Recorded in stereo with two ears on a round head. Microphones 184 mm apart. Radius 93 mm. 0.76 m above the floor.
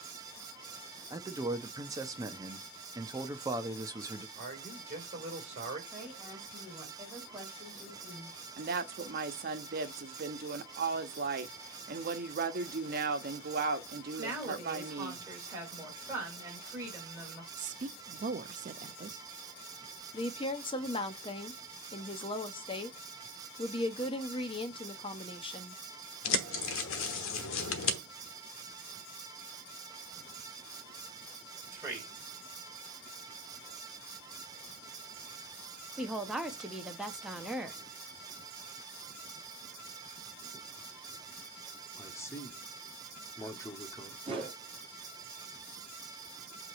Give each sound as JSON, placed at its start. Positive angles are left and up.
{"t": 1.1, "sound": "a man speaking", "side_deg": -20, "distance_m": 0.9}
{"t": 4.4, "sound": "a man speaking", "side_deg": -35, "distance_m": 3.5}
{"t": 5.9, "sound": "a woman speaking", "side_deg": -15, "distance_m": 4.0}
{"t": 8.6, "sound": "a woman speaking", "side_deg": -45, "distance_m": 1.1}
{"t": 14.2, "sound": "a woman speaking", "side_deg": -15, "distance_m": 3.5}
{"t": 17.6, "sound": "a woman speaking", "side_deg": -40, "distance_m": 0.6}
{"t": 20.1, "sound": "a woman speaking", "side_deg": 25, "distance_m": 0.8}
{"t": 26.2, "sound": "a bird", "side_deg": 75, "distance_m": 1.2}
{"t": 31.7, "sound": "a man speaking", "side_deg": -15, "distance_m": 3.0}
{"t": 36.0, "sound": "a woman speaking", "side_deg": -5, "distance_m": 1.1}
{"t": 42.0, "sound": "a man speaking", "side_deg": 15, "distance_m": 1.5}
{"t": 44.3, "sound": "a whoosh", "side_deg": -25, "distance_m": 3.5}